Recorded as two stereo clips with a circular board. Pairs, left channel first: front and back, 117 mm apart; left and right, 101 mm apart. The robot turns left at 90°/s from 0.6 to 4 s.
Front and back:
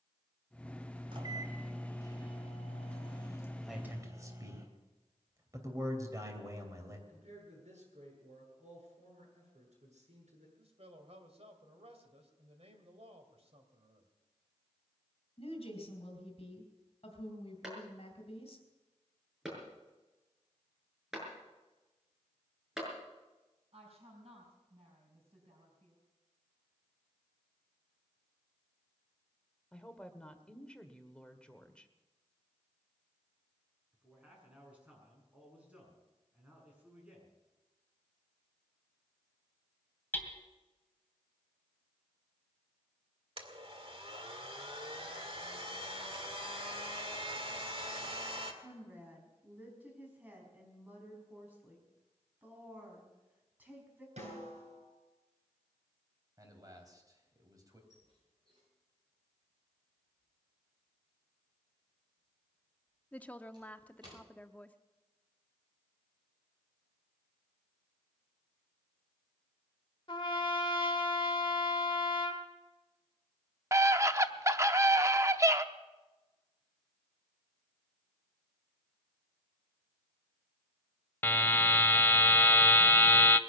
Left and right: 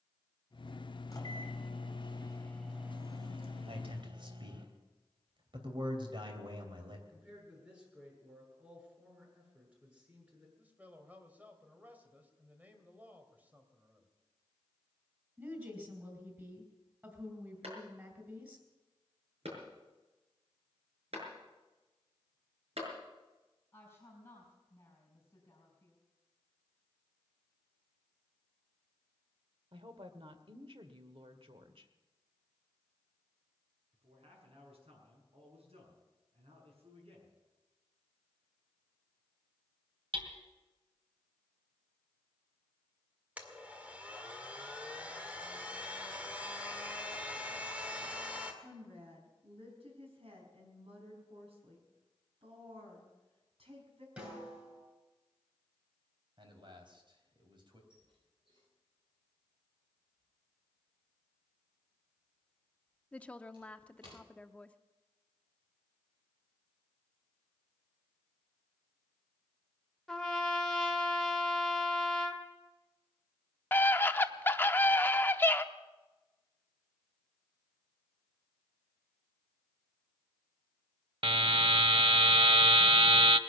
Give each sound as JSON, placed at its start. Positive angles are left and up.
{"t": 1.1, "sound": "a microwave", "azimuth_deg": 145, "distance_m": 2.0}
{"t": 3.7, "sound": "a man speaking", "azimuth_deg": -90, "distance_m": 3.0}
{"t": 7.1, "sound": "a man speaking", "azimuth_deg": -165, "distance_m": 8.5}
{"t": 10.6, "sound": "a man speaking", "azimuth_deg": -160, "distance_m": 2.5}
{"t": 15.4, "sound": "a woman speaking", "azimuth_deg": -30, "distance_m": 3.0}
{"t": 17.6, "sound": "a clap", "azimuth_deg": -95, "distance_m": 6.5}
{"t": 23.7, "sound": "a woman speaking", "azimuth_deg": 155, "distance_m": 5.0}
{"t": 29.7, "sound": "a woman speaking", "azimuth_deg": -80, "distance_m": 1.5}
{"t": 33.9, "sound": "a man speaking", "azimuth_deg": -100, "distance_m": 6.5}
{"t": 40.1, "sound": "hammering", "azimuth_deg": -70, "distance_m": 2.5}
{"t": 43.4, "sound": "a blender", "azimuth_deg": -165, "distance_m": 1.8}
{"t": 48.6, "sound": "a woman speaking", "azimuth_deg": -105, "distance_m": 5.5}
{"t": 54.2, "sound": "a snare drum", "azimuth_deg": -170, "distance_m": 9.0}
{"t": 56.4, "sound": "a man speaking", "azimuth_deg": -120, "distance_m": 3.5}
{"t": 57.9, "sound": "a squeak", "azimuth_deg": -125, "distance_m": 8.0}
{"t": 63.1, "sound": "a woman speaking", "azimuth_deg": 45, "distance_m": 0.6}
{"t": 70.1, "sound": "a trumpet", "azimuth_deg": 5, "distance_m": 1.7}
{"t": 73.7, "sound": "a scream", "azimuth_deg": 140, "distance_m": 0.7}
{"t": 81.2, "sound": "a buzzer", "azimuth_deg": -70, "distance_m": 0.5}